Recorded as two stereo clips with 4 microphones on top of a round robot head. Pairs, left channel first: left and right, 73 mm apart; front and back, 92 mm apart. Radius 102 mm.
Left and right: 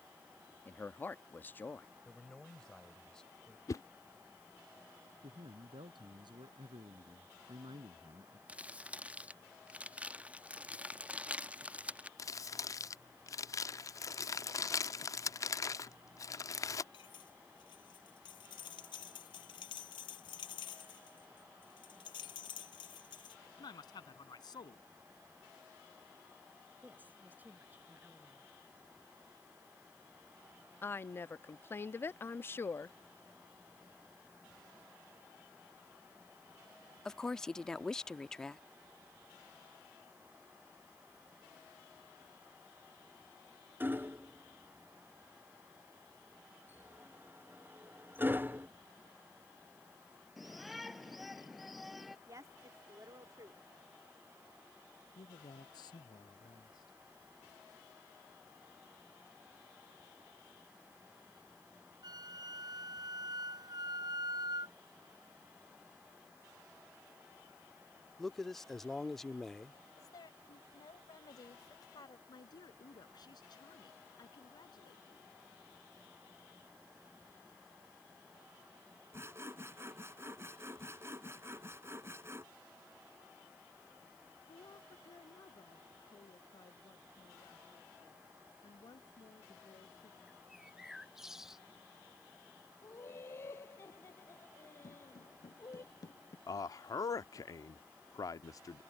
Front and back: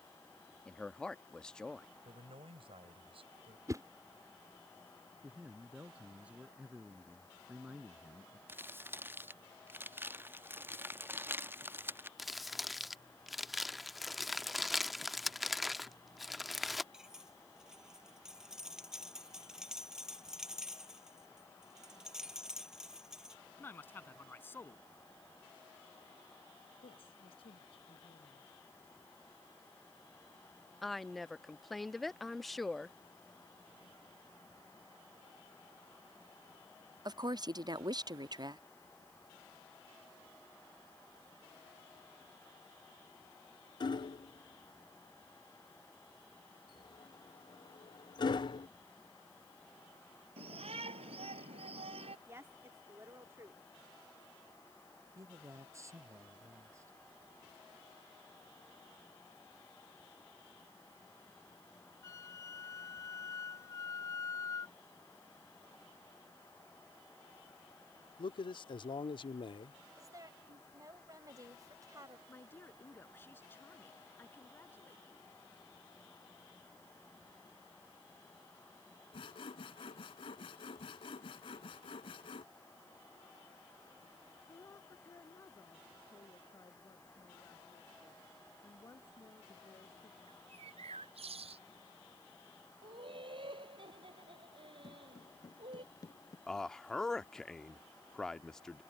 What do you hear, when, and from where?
0.7 s a man speaking: 70° left
2.0 s a man speaking: 170° left
3.7 s a whoosh: 130° left
5.2 s a man speaking: 100° right
8.5 s crumpling: 140° right
12.2 s crumpling: 90° left
16.9 s cutlery clinking: 95° left
23.6 s a man speaking: 65° left
26.8 s a woman speaking: 25° right
30.8 s a woman speaking: 90° left
37.0 s a woman speaking: 170° left
43.8 s hammering: 30° right
50.4 s a shout: straight behind
52.3 s a woman speaking: 120° right
55.1 s a man speaking: 125° left
62.0 s a flute: 65° right
68.2 s a man speaking: 5° left
70.0 s a woman speaking: 130° left
72.3 s a woman speaking: 65° left
79.1 s sawing: 35° right
84.5 s a woman speaking: 60° left
90.3 s a bird: 175° right
92.8 s laughter: 150° left
94.8 s footsteps: 55° left; by 96.4 s 50° left
96.5 s a man speaking: 85° left